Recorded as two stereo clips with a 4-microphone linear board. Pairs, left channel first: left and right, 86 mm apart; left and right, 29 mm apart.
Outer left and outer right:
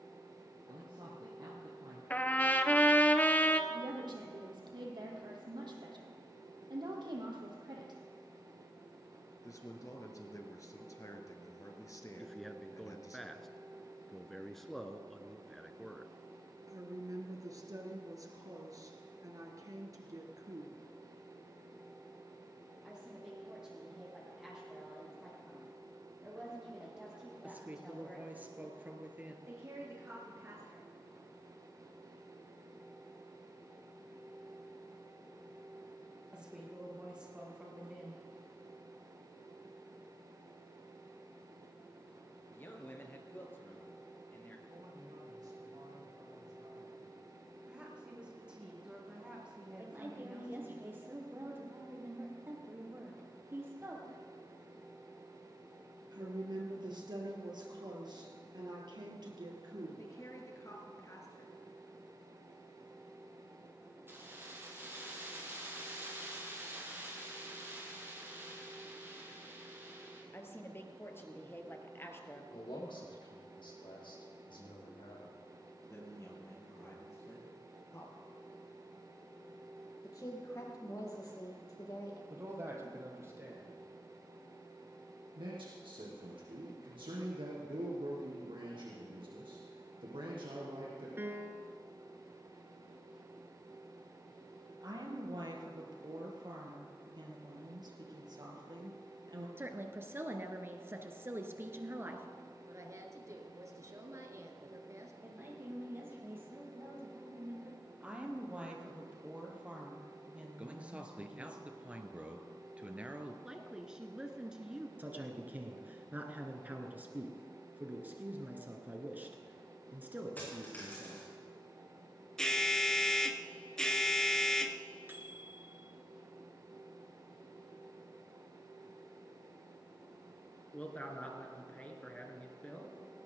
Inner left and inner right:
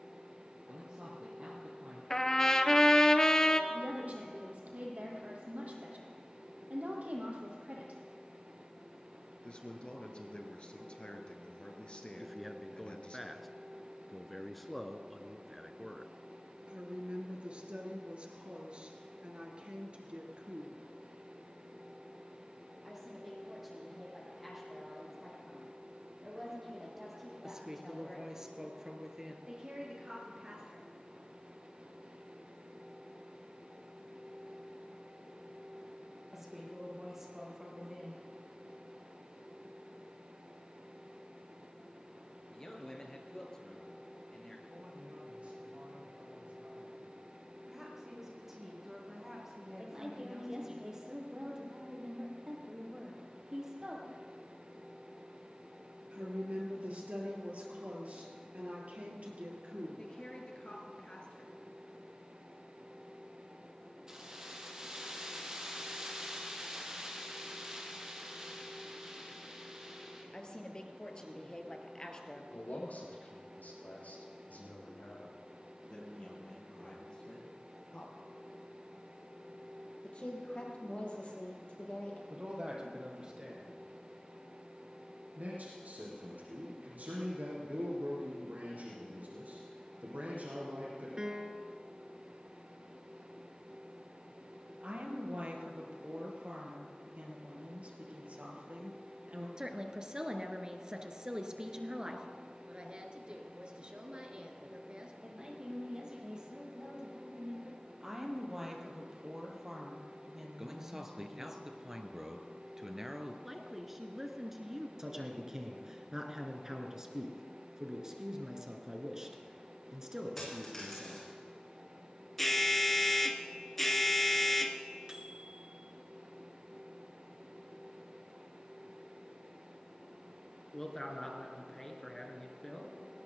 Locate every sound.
0.7 s a man speaking: 45° right (ahead or behind), 3 m; by 2.0 s 55° right (ahead or behind), 3.5 m
2.1 s a trumpet: 20° left (ahead or behind), 0.7 m
3.7 s a woman speaking: 60° right (ahead or behind), 3 m
9.4 s a man speaking: 40° left (ahead or behind), 1.7 m
12.2 s a man speaking: centre (ahead or behind), 1.1 m
16.7 s a woman speaking: 40° right (ahead or behind), 1.7 m
22.8 s a woman speaking: 10° right (ahead or behind), 4.5 m
27.4 s a woman speaking: 20° right (ahead or behind), 1.7 m
29.5 s a woman speaking: 30° right (ahead or behind), 2 m
36.3 s a woman speaking: 10° right (ahead or behind), 5.5 m
42.5 s a man speaking: 25° left (ahead or behind), 2 m
44.7 s a man speaking: 50° right (ahead or behind), 5.5 m
47.7 s a woman speaking: 10° right (ahead or behind), 5 m
49.8 s a woman speaking: 25° right (ahead or behind), 3 m
56.1 s a woman speaking: 55° right (ahead or behind), 2 m
60.0 s a woman speaking: 40° left (ahead or behind), 1.9 m
64.1 s keys jangling: 25° right (ahead or behind), 3 m
70.3 s a woman speaking: 25° left (ahead or behind), 1.8 m
72.5 s a man speaking: 70° left (ahead or behind), 5 m
75.9 s a man speaking: 30° left (ahead or behind), 3 m
80.0 s a woman speaking: 45° left (ahead or behind), 3.5 m
82.3 s a man speaking: 35° right (ahead or behind), 3.5 m
85.4 s a man speaking: 70° right (ahead or behind), 4 m
91.2 s a piano: 25° right (ahead or behind), 0.9 m
94.8 s a woman speaking: 55° right (ahead or behind), 3 m
99.6 s a woman speaking: 25° right (ahead or behind), 1.5 m
102.7 s a woman speaking: 35° right (ahead or behind), 1.9 m
105.2 s a woman speaking: 30° right (ahead or behind), 4 m
108.0 s a woman speaking: 15° right (ahead or behind), 3 m
110.6 s a man speaking: 15° right (ahead or behind), 1.4 m
113.4 s a woman speaking: 10° right (ahead or behind), 1.1 m
115.0 s a man speaking: 20° right (ahead or behind), 1.8 m
120.4 s a dropped coin: 20° left (ahead or behind), 7 m
122.4 s an alarm: 5° left (ahead or behind), 1.0 m
125.1 s a microwave: 25° right (ahead or behind), 1.2 m
130.7 s a man speaking: 15° left (ahead or behind), 2.0 m